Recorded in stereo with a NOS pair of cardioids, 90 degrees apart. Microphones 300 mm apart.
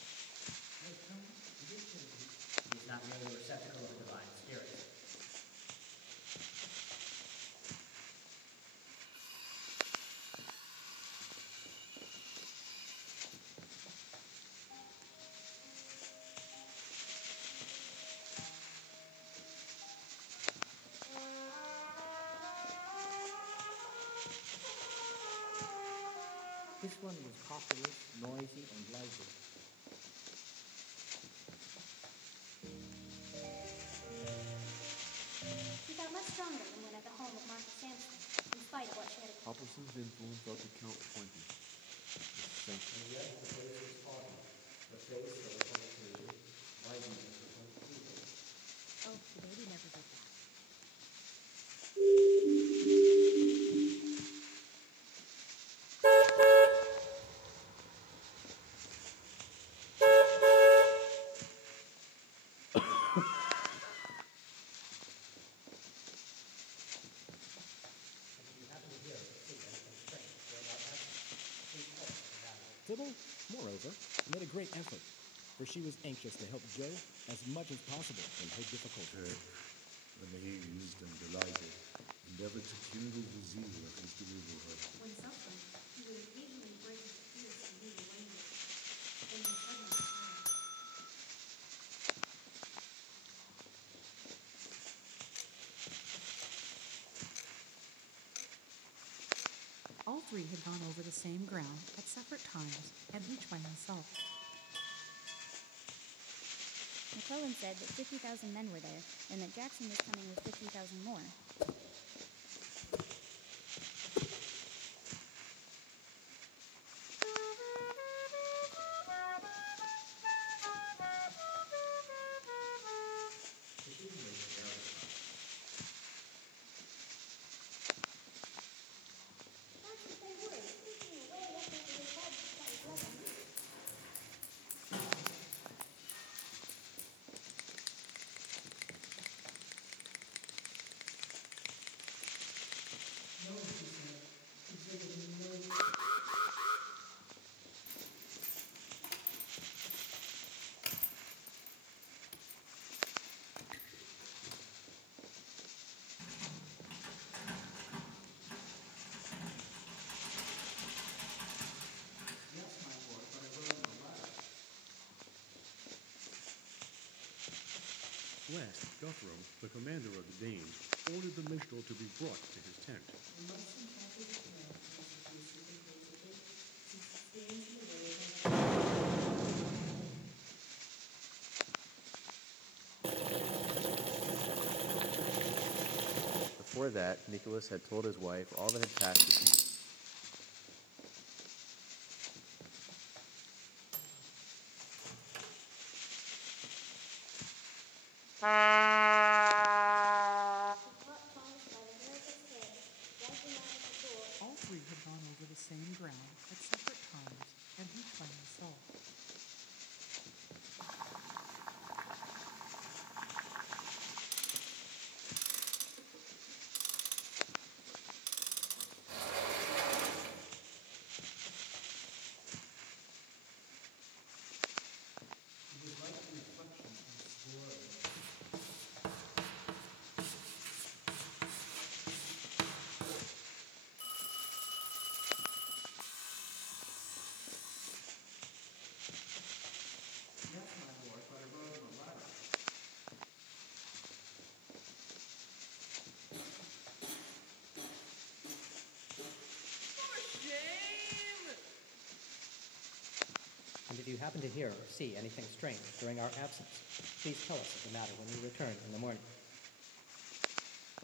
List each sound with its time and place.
0.8 s a man speaking: 35° left, 6 m
2.7 s a man speaking: 45° left, 6.5 m
8.8 s cutlery clinking: 20° right, 3 m
14.7 s a piano: 65° left, 3 m
21.0 s a trumpet: 20° left, 5 m
26.8 s a man speaking: 5° left, 1.9 m
32.6 s a piano: 25° right, 1.5 m
35.9 s a woman speaking: straight ahead, 4 m
39.5 s a man speaking: 5° right, 1.3 m
42.9 s a man speaking: 50° left, 9.5 m
49.0 s a woman speaking: 45° left, 0.8 m
52.0 s a siren: 30° right, 5 m
56.0 s a car horn: 30° right, 2.5 m
62.7 s a cough: 50° left, 0.6 m
68.4 s a man speaking: 25° left, 8 m
72.9 s a man speaking: 25° left, 0.6 m
79.0 s a man speaking: 45° right, 1.6 m
85.0 s a woman speaking: 50° left, 4 m
89.4 s a buzzer: 10° left, 0.6 m
95.3 s ticking: 65° left, 0.5 m
100.1 s a woman speaking: 35° right, 0.8 m
104.1 s a chime: 5° right, 4.5 m
107.2 s a woman speaking: 30° right, 0.5 m
110.4 s a whoosh: 65° left, 0.6 m
117.2 s a flute: 45° left, 0.6 m
123.8 s a man speaking: 45° left, 7.5 m
129.8 s a woman speaking: straight ahead, 6 m
132.7 s scissors: 45° left, 4.5 m
137.4 s a finger snap: 45° left, 0.5 m
143.4 s a woman speaking: 65° left, 7.5 m
145.7 s an alarm: 15° left, 2.5 m
147.9 s keys jangling: 30° left, 2.5 m
153.7 s a camera shutter: 40° left, 8 m
156.2 s a rattle: 5° left, 6.5 m
162.5 s a woman speaking: 55° left, 8.5 m
168.5 s a man speaking: 40° right, 0.9 m
173.3 s a woman speaking: 65° left, 6 m
178.4 s an explosion: straight ahead, 1.5 m
183.0 s boiling: 20° right, 0.9 m
186.6 s a man speaking: 10° right, 0.6 m
188.6 s a dropped coin: 20° right, 2.5 m
193.9 s a microwave: 65° right, 1.4 m
198.4 s a trumpet: 5° left, 0.8 m
200.8 s a woman speaking: 15° right, 4.5 m
204.4 s a woman speaking: 35° left, 1.2 m
210.8 s boiling: 10° right, 1.2 m
214.3 s ticking: 50° right, 1.8 m
219.1 s a sliding door: 70° right, 2.5 m
225.7 s a man speaking: 65° left, 6 m
228.0 s writing: 60° right, 1.1 m
234.0 s a phone ringing: 20° left, 5 m
236.0 s sawing: 60° left, 1.0 m
240.4 s a woman speaking: 55° left, 9.5 m
246.3 s a rattle: 20° left, 5.5 m
250.0 s a shout: 35° right, 3 m
253.9 s a man speaking: 25° left, 1.2 m